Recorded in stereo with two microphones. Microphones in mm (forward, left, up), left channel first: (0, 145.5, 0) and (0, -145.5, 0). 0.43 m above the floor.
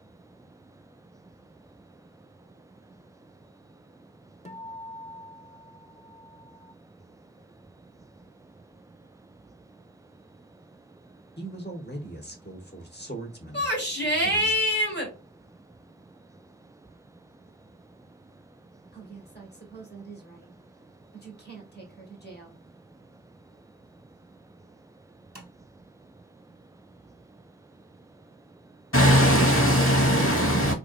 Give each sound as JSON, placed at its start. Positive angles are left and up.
{"t": 4.5, "sound": "a guitar", "side_deg": 20, "distance_m": 0.6}
{"t": 11.4, "sound": "a man speaking", "side_deg": 35, "distance_m": 0.9}
{"t": 13.5, "sound": "a shout", "side_deg": 35, "distance_m": 1.5}
{"t": 18.9, "sound": "a woman speaking", "side_deg": 35, "distance_m": 1.2}
{"t": 25.4, "sound": "tapping", "side_deg": -30, "distance_m": 1.7}
{"t": 28.9, "sound": "hammering", "side_deg": 45, "distance_m": 0.7}